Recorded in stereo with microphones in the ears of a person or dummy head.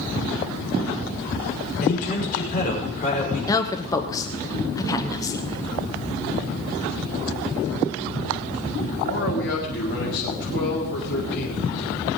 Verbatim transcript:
Then you turn to Geppetto and cry out, "We..." No, for the folks. I've had enough seeing them. Tomorrow we ought to be running some twelve or thirteen.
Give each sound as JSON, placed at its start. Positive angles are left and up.
{"t": 1.8, "sound": "a man speaking", "side_deg": 45, "distance_m": 6.5}
{"t": 3.5, "sound": "a woman speaking", "side_deg": 20, "distance_m": 1.0}
{"t": 9.0, "sound": "a man speaking", "side_deg": 65, "distance_m": 7.0}